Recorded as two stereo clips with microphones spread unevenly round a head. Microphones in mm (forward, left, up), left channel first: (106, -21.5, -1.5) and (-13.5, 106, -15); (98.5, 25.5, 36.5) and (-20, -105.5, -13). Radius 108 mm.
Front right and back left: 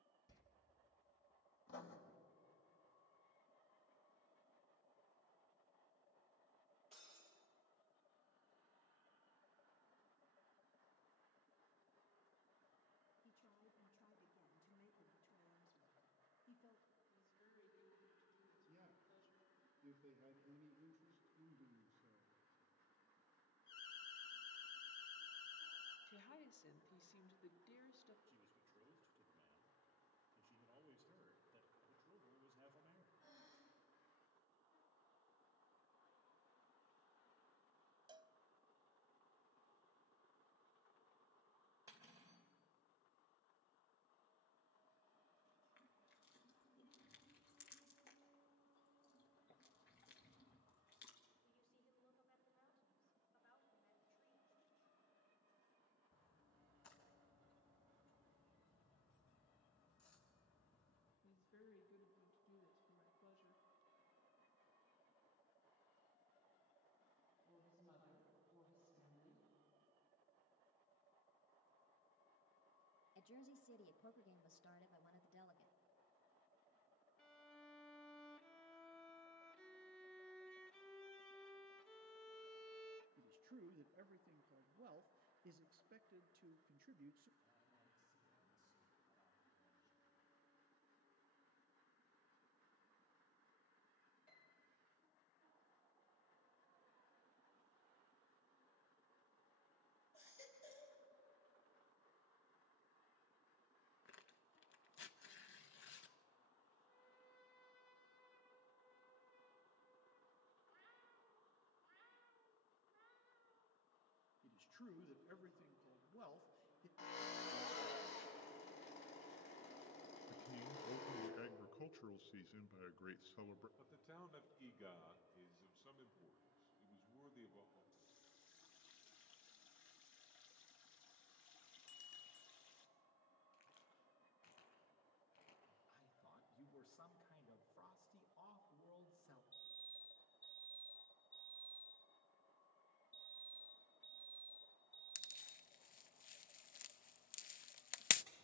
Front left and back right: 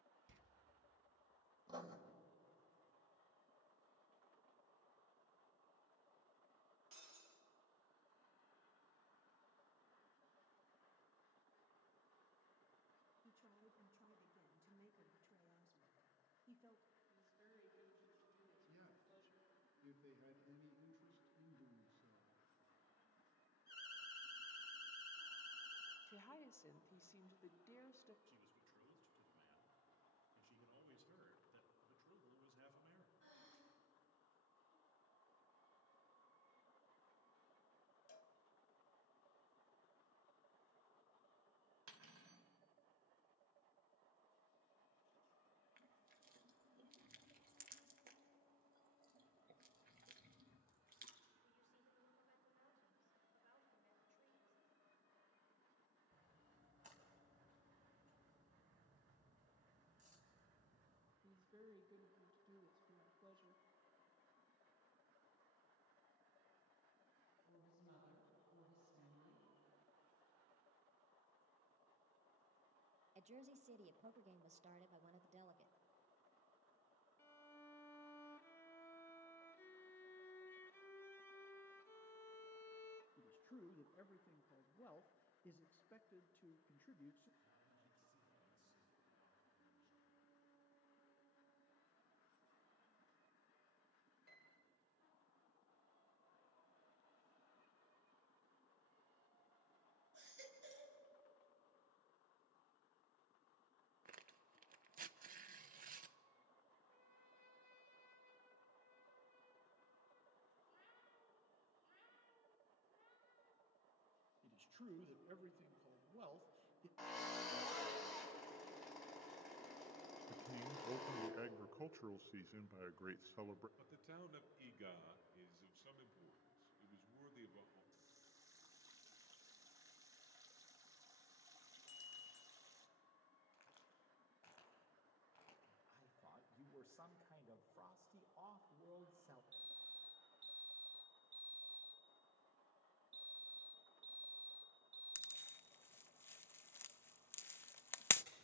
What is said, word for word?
He tried and tried again to make her betray Oswald. He felt it was very good to do it. Yeah. Pleasure. If they had any interest in doing so. To Hyacinth, he seemed the dearest of... She was betrothed to the man, and she had always heard that a betrothal was half a marriage. We just need to look up at the mountains, about him and the trees. It is very good of you to do it for my pleasure. For his mother, for his family. At Jersey City, a poker game was started by one of the delegates. It is true that everything called wealth is expected to contribute. I'd like to see heaven sooner without information. It is true that everything called wealth... It... The king opened the agricultural season by a great celebration. But the town of Iga is of some importance. It was worthy of a home. I thought you were some kind of frosty off-world self.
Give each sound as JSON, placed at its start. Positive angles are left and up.
{"t": 0.3, "sound": "a door slam", "azimuth_deg": -120, "distance_m": 1.2}
{"t": 1.7, "sound": "writing", "azimuth_deg": -60, "distance_m": 2.5}
{"t": 6.9, "sound": "breaking glass", "azimuth_deg": -135, "distance_m": 9.0}
{"t": 13.2, "sound": "a woman speaking", "azimuth_deg": -55, "distance_m": 1.9}
{"t": 17.1, "sound": "a woman speaking", "azimuth_deg": -60, "distance_m": 7.5}
{"t": 18.7, "sound": "a man speaking", "azimuth_deg": -165, "distance_m": 1.4}
{"t": 23.7, "sound": "an alarm", "azimuth_deg": -65, "distance_m": 8.0}
{"t": 26.1, "sound": "a woman speaking", "azimuth_deg": -25, "distance_m": 1.1}
{"t": 28.3, "sound": "a man speaking", "azimuth_deg": -150, "distance_m": 2.0}
{"t": 33.2, "sound": "breathing", "azimuth_deg": -120, "distance_m": 10.0}
{"t": 38.1, "sound": "a cowbell", "azimuth_deg": 70, "distance_m": 0.9}
{"t": 41.9, "sound": "cutlery clinking", "azimuth_deg": -150, "distance_m": 3.0}
{"t": 45.8, "sound": "crushing", "azimuth_deg": -95, "distance_m": 2.0}
{"t": 51.4, "sound": "a woman speaking", "azimuth_deg": -85, "distance_m": 5.0}
{"t": 56.1, "sound": "a splash", "azimuth_deg": -80, "distance_m": 4.0}
{"t": 61.2, "sound": "a woman speaking", "azimuth_deg": -80, "distance_m": 1.1}
{"t": 67.4, "sound": "a woman speaking", "azimuth_deg": -110, "distance_m": 8.0}
{"t": 73.2, "sound": "a woman speaking", "azimuth_deg": -75, "distance_m": 1.0}
{"t": 77.2, "sound": "a violin", "azimuth_deg": 30, "distance_m": 0.8}
{"t": 83.2, "sound": "a man speaking", "azimuth_deg": 140, "distance_m": 0.5}
{"t": 87.4, "sound": "a man speaking", "azimuth_deg": -125, "distance_m": 5.5}
{"t": 94.3, "sound": "a piano", "azimuth_deg": -100, "distance_m": 4.5}
{"t": 100.1, "sound": "a baby crying", "azimuth_deg": -110, "distance_m": 4.5}
{"t": 104.0, "sound": "tearing paper", "azimuth_deg": -85, "distance_m": 0.7}
{"t": 106.8, "sound": "a trumpet", "azimuth_deg": -90, "distance_m": 5.0}
{"t": 110.7, "sound": "a cat meowing", "azimuth_deg": 170, "distance_m": 4.5}
{"t": 114.4, "sound": "a man speaking", "azimuth_deg": -85, "distance_m": 1.6}
{"t": 117.0, "sound": "a drill", "azimuth_deg": -40, "distance_m": 5.0}
{"t": 120.3, "sound": "a man speaking", "azimuth_deg": -65, "distance_m": 0.6}
{"t": 123.8, "sound": "a man speaking", "azimuth_deg": -135, "distance_m": 1.2}
{"t": 127.9, "sound": "a running tap", "azimuth_deg": -55, "distance_m": 1.4}
{"t": 131.9, "sound": "a bicycle bell", "azimuth_deg": -15, "distance_m": 2.5}
{"t": 133.5, "sound": "a crack", "azimuth_deg": -30, "distance_m": 5.5}
{"t": 135.7, "sound": "a man speaking", "azimuth_deg": -60, "distance_m": 1.2}
{"t": 139.5, "sound": "a fire alarm", "azimuth_deg": -125, "distance_m": 4.0}
{"t": 145.2, "sound": "a pop", "azimuth_deg": -20, "distance_m": 0.5}